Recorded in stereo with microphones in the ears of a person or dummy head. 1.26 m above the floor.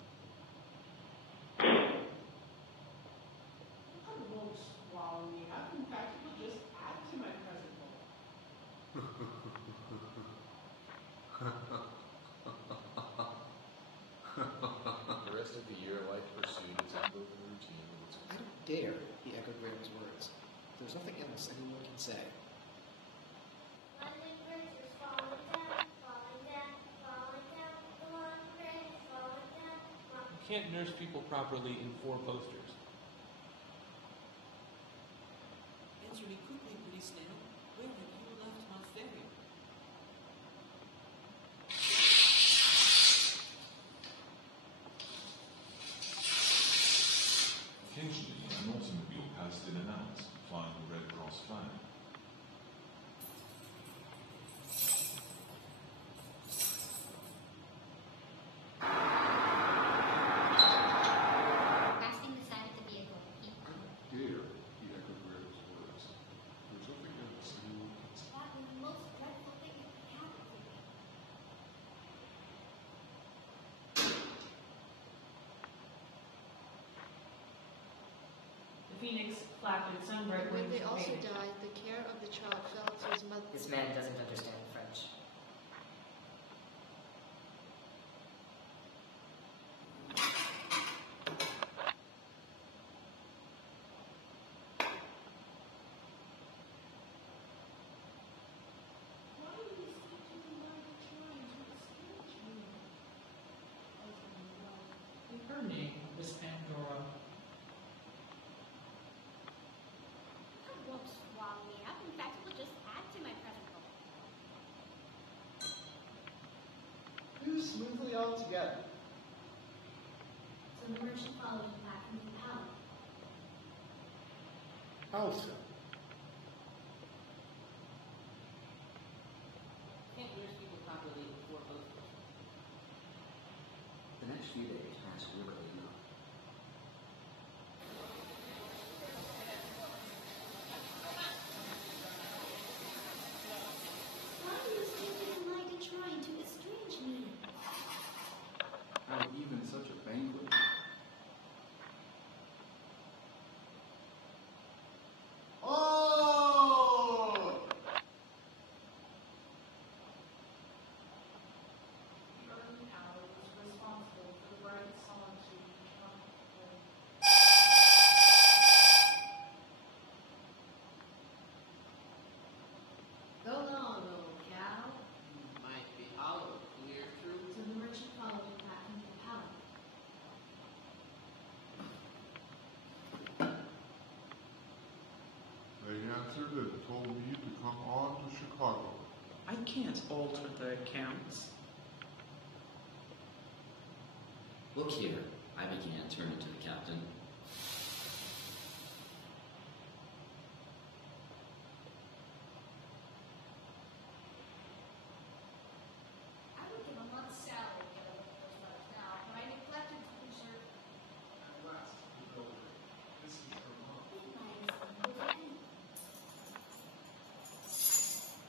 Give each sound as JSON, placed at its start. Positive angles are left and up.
{"t": 1.6, "sound": "a pop", "side_deg": 50, "distance_m": 1.2}
{"t": 3.9, "sound": "a woman speaking", "side_deg": 15, "distance_m": 3.0}
{"t": 8.9, "sound": "laughter", "side_deg": 45, "distance_m": 0.8}
{"t": 15.2, "sound": "a man speaking", "side_deg": -35, "distance_m": 0.6}
{"t": 18.3, "sound": "a man speaking", "side_deg": 35, "distance_m": 0.7}
{"t": 23.9, "sound": "singing", "side_deg": 25, "distance_m": 3.5}
{"t": 30.3, "sound": "a man speaking", "side_deg": -40, "distance_m": 0.6}
{"t": 36.0, "sound": "a man speaking", "side_deg": -25, "distance_m": 0.8}
{"t": 41.7, "sound": "tearing paper", "side_deg": 40, "distance_m": 1.3}
{"t": 47.8, "sound": "a man speaking", "side_deg": -15, "distance_m": 0.9}
{"t": 53.2, "sound": "keys jangling", "side_deg": -25, "distance_m": 2.5}
{"t": 58.8, "sound": "a doorbell", "side_deg": -10, "distance_m": 1.9}
{"t": 62.0, "sound": "a woman speaking", "side_deg": 65, "distance_m": 1.3}
{"t": 63.6, "sound": "a man speaking", "side_deg": 55, "distance_m": 0.7}
{"t": 68.3, "sound": "a woman speaking", "side_deg": 25, "distance_m": 1.3}
{"t": 74.0, "sound": "a gunshot", "side_deg": -10, "distance_m": 1.1}
{"t": 78.9, "sound": "a woman speaking", "side_deg": 25, "distance_m": 1.6}
{"t": 80.4, "sound": "a woman speaking", "side_deg": -45, "distance_m": 0.6}
{"t": 83.5, "sound": "a man speaking", "side_deg": 50, "distance_m": 0.8}
{"t": 89.8, "sound": "dishes clattering", "side_deg": 70, "distance_m": 1.1}
{"t": 94.8, "sound": "a clap", "side_deg": 15, "distance_m": 1.0}
{"t": 99.3, "sound": "a woman speaking", "side_deg": -20, "distance_m": 2.5}
{"t": 105.5, "sound": "a woman speaking", "side_deg": -30, "distance_m": 2.0}
{"t": 110.5, "sound": "a woman speaking", "side_deg": 10, "distance_m": 1.0}
{"t": 115.6, "sound": "a clink", "side_deg": 35, "distance_m": 0.7}
{"t": 117.4, "sound": "a woman speaking", "side_deg": 10, "distance_m": 1.3}
{"t": 120.8, "sound": "a woman speaking", "side_deg": 25, "distance_m": 3.0}
{"t": 125.1, "sound": "a man speaking", "side_deg": -15, "distance_m": 0.7}
{"t": 130.0, "sound": "a man speaking", "side_deg": 15, "distance_m": 0.8}
{"t": 134.2, "sound": "a man speaking", "side_deg": 70, "distance_m": 0.7}
{"t": 137.8, "sound": "frying", "side_deg": 5, "distance_m": 0.9}
{"t": 144.4, "sound": "a woman speaking", "side_deg": -30, "distance_m": 0.8}
{"t": 147.5, "sound": "writing", "side_deg": 35, "distance_m": 0.9}
{"t": 149.1, "sound": "a man speaking", "side_deg": 40, "distance_m": 0.8}
{"t": 150.5, "sound": "a piano", "side_deg": 65, "distance_m": 1.9}
{"t": 155.6, "sound": "a shout", "side_deg": 5, "distance_m": 1.5}
{"t": 162.3, "sound": "a woman speaking", "side_deg": 30, "distance_m": 3.0}
{"t": 167.2, "sound": "an alarm", "side_deg": -10, "distance_m": 0.9}
{"t": 173.4, "sound": "a woman speaking", "side_deg": 15, "distance_m": 1.1}
{"t": 175.2, "sound": "a woman speaking", "side_deg": 40, "distance_m": 1.2}
{"t": 177.5, "sound": "a woman speaking", "side_deg": 60, "distance_m": 1.4}
{"t": 181.8, "sound": "a drawer", "side_deg": 40, "distance_m": 0.6}
{"t": 185.8, "sound": "a man speaking", "side_deg": -50, "distance_m": 0.6}
{"t": 189.5, "sound": "a woman speaking", "side_deg": 10, "distance_m": 0.9}
{"t": 194.8, "sound": "a man speaking", "side_deg": 55, "distance_m": 1.1}
{"t": 197.4, "sound": "frying", "side_deg": 5, "distance_m": 1.4}
{"t": 206.6, "sound": "a woman speaking", "side_deg": 55, "distance_m": 1.7}
{"t": 211.4, "sound": "a man speaking", "side_deg": 65, "distance_m": 2.5}
{"t": 214.1, "sound": "a woman speaking", "side_deg": 30, "distance_m": 3.0}
{"t": 216.0, "sound": "keys jangling", "side_deg": 80, "distance_m": 1.9}